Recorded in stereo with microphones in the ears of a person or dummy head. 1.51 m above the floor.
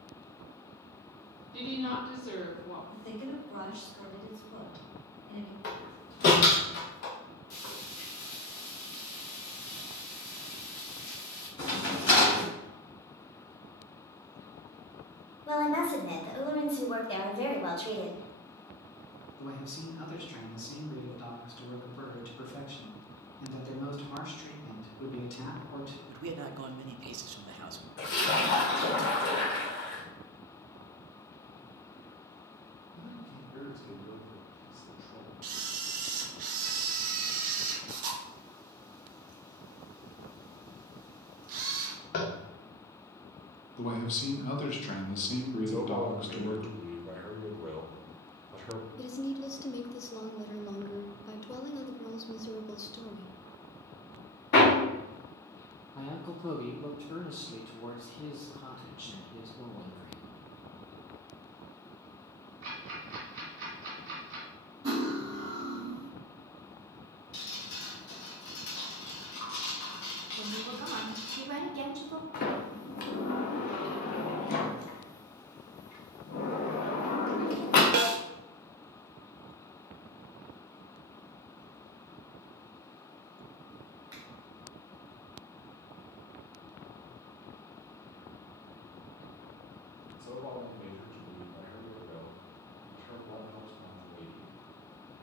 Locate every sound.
1.5 s a woman speaking: 20° left (ahead or behind), 1.6 m; by 2.8 s 60° left (ahead or behind), 1.4 m
2.9 s a woman speaking: 55° left (ahead or behind), 2 m
5.6 s a door slam: 55° left (ahead or behind), 1.0 m
7.5 s frying: 70° left (ahead or behind), 1.9 m
11.6 s a crack: 25° left (ahead or behind), 2.5 m
15.5 s a woman speaking: 20° left (ahead or behind), 1.1 m
19.4 s a man speaking: 85° left, 2.5 m
26.1 s a man speaking: 80° right, 0.5 m
28.0 s a splash: 50° left (ahead or behind), 1.7 m
33.0 s a man speaking: 45° left (ahead or behind), 1.1 m
35.4 s a camera shutter: 40° right (ahead or behind), 1.1 m
42.1 s tapping: 40° left (ahead or behind), 0.6 m
43.8 s a man speaking: 45° left (ahead or behind), 0.9 m
45.7 s a man speaking: 10° right (ahead or behind), 0.7 m
49.0 s a woman speaking: 25° left (ahead or behind), 0.6 m
54.5 s hammering: 50° left (ahead or behind), 1.4 m
56.0 s a man speaking: 25° left (ahead or behind), 0.6 m
62.6 s ticking: 35° right (ahead or behind), 2 m
64.8 s cutlery clinking: 15° right (ahead or behind), 1.5 m
67.3 s dripping: 50° left (ahead or behind), 1.2 m
70.4 s a woman speaking: 65° right (ahead or behind), 0.6 m
72.3 s a sliding door: 40° left (ahead or behind), 0.7 m
77.9 s a snare drum: 60° right (ahead or behind), 0.6 m
84.1 s a finger snap: 25° right (ahead or behind), 0.7 m
90.2 s a man speaking: 45° left (ahead or behind), 1.1 m